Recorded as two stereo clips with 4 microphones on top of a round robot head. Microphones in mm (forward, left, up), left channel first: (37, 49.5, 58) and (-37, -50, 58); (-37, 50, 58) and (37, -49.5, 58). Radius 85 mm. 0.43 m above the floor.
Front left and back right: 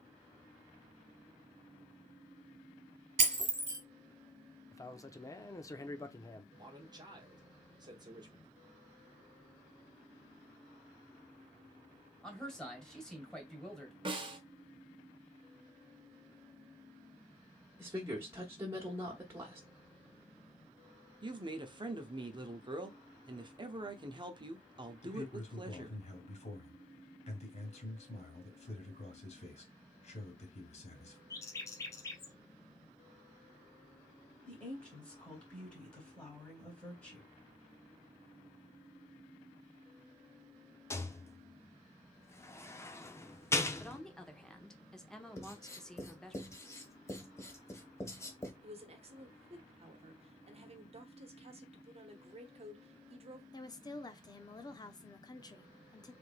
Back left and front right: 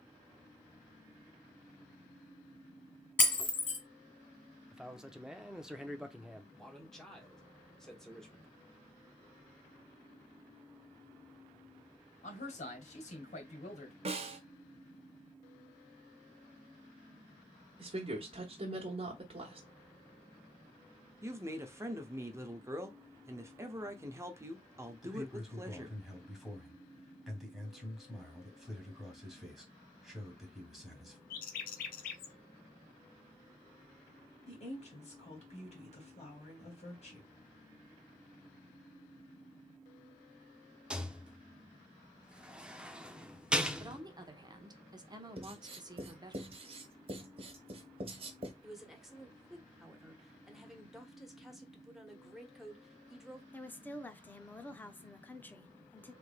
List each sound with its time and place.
3.2 s breaking glass: 155° right, 1.9 m
4.7 s a man speaking: 25° left, 0.8 m
6.5 s a man speaking: 150° right, 1.6 m
12.2 s a man speaking: 140° left, 1.8 m
14.1 s a snare drum: 80° right, 1.1 m
17.8 s a woman speaking: 65° right, 1.2 m
21.2 s a woman speaking: 110° right, 0.9 m
25.0 s a man speaking: 35° left, 2 m
31.3 s a bird: 120° left, 0.7 m
34.5 s a woman speaking: 125° left, 2.5 m
40.9 s a rattle: 20° left, 0.8 m
43.8 s a woman speaking: 30° right, 1.0 m
45.4 s writing: 15° right, 1.2 m
48.6 s a woman speaking: 140° right, 1.2 m
53.5 s a woman speaking: 65° left, 0.8 m